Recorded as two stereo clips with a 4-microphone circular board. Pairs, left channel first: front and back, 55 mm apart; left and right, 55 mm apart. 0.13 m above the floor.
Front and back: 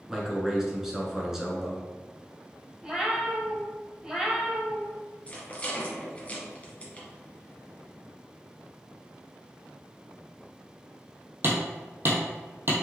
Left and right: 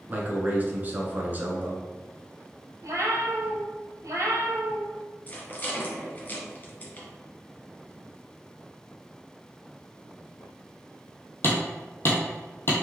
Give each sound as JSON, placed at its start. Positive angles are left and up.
{"t": 0.1, "sound": "a man speaking", "azimuth_deg": -105, "distance_m": 1.4}
{"t": 2.8, "sound": "a cat meowing", "azimuth_deg": -100, "distance_m": 1.5}
{"t": 5.3, "sound": "a rattle", "azimuth_deg": 50, "distance_m": 1.9}
{"t": 11.4, "sound": "hammering", "azimuth_deg": 135, "distance_m": 1.6}